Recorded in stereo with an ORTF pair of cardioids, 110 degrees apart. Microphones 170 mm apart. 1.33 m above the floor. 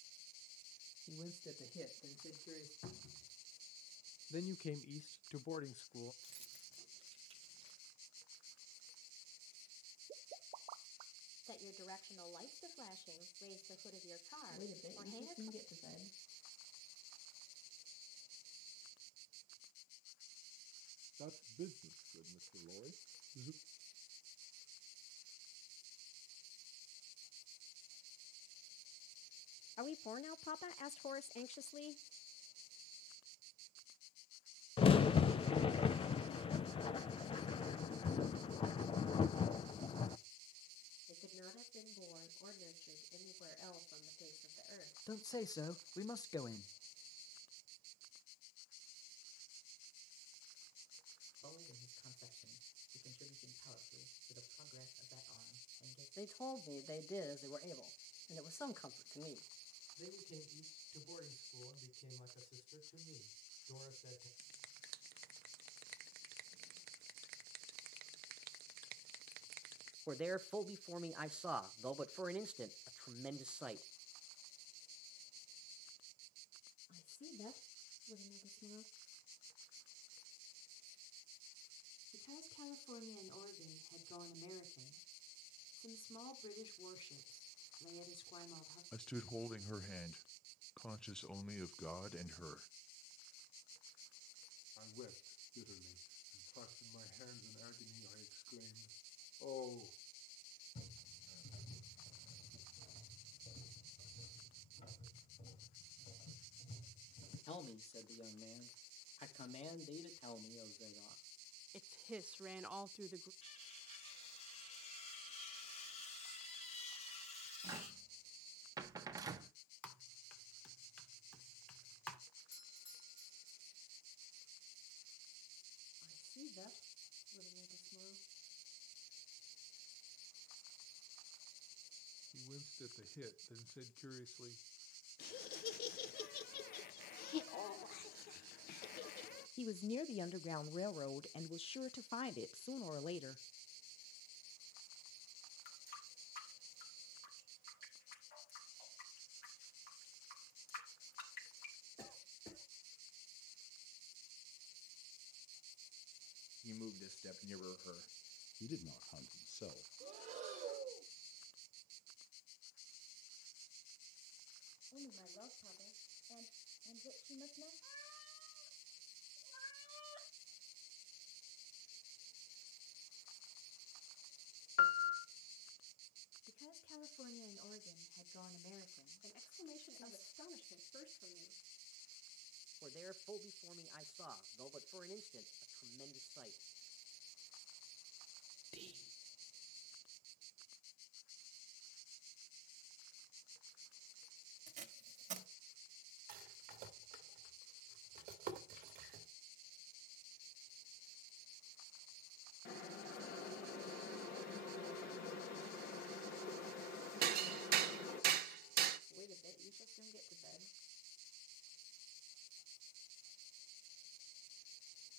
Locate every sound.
1.1 s a man speaking: straight ahead, 0.9 m; by 2.7 s 35° left, 3 m
2.8 s a cupboard door: 70° left, 1.3 m
4.3 s a man speaking: 45° left, 0.6 m
6.2 s keys jangling: 35° right, 1.0 m
10.1 s a pop: 50° right, 0.5 m
11.4 s a woman speaking: 20° left, 2 m
14.5 s a woman speaking: 50° left, 2.5 m
21.2 s a man speaking: 60° right, 0.8 m
29.8 s a woman speaking: 40° left, 0.6 m
34.8 s a crack: 30° left, 0.5 m
41.1 s a woman speaking: 65° left, 3 m
45.1 s a man speaking: 20° left, 1.0 m
51.4 s a man speaking: 40° left, 4 m
56.2 s a man speaking: 15° left, 1.4 m
60.0 s a man speaking: 40° left, 4 m
64.4 s a finger snap: 65° right, 0.6 m
70.1 s a man speaking: 5° right, 1.0 m
76.9 s a woman speaking: 45° left, 2.5 m
82.1 s a woman speaking: 30° left, 3 m
88.9 s a man speaking: 5° left, 0.7 m
94.8 s a man speaking: 55° left, 3 m
100.8 s footsteps: 40° left, 4.5 m
107.5 s a man speaking: 35° left, 2 m
111.7 s a woman speaking: 10° right, 0.5 m
113.4 s cutlery clinking: 40° left, 2 m
117.6 s a cupboard door: 20° right, 1.3 m
119.8 s typing on a keyboard: 10° left, 1.8 m
122.5 s a doorbell: 35° left, 3 m
126.0 s a woman speaking: 60° left, 3 m
132.3 s a man speaking: 10° left, 0.9 m
135.2 s laughter: 65° left, 0.8 m
139.6 s a woman speaking: 35° left, 0.8 m
145.7 s a running tap: 60° left, 3.5 m
152.0 s a cough: 35° left, 3 m
156.6 s a man speaking: 70° left, 1.2 m
158.6 s a man speaking: 45° left, 0.8 m
160.0 s breathing: 45° right, 1.6 m
164.9 s a woman speaking: 25° left, 2.5 m
167.8 s a cat meowing: 30° left, 3 m
174.8 s a piano: 60° left, 0.8 m
176.5 s a woman speaking: 70° left, 2 m
179.2 s a woman speaking: 55° left, 2.5 m
182.8 s a man speaking: 5° right, 1.2 m
188.7 s whispering: 40° right, 1.1 m
194.7 s tape being pulled: 50° right, 1.8 m
196.3 s a rattle: 65° right, 1.9 m
202.7 s boiling: 65° left, 3.5 m
207.2 s hammering: 65° right, 1.6 m
209.1 s a woman speaking: 65° left, 3 m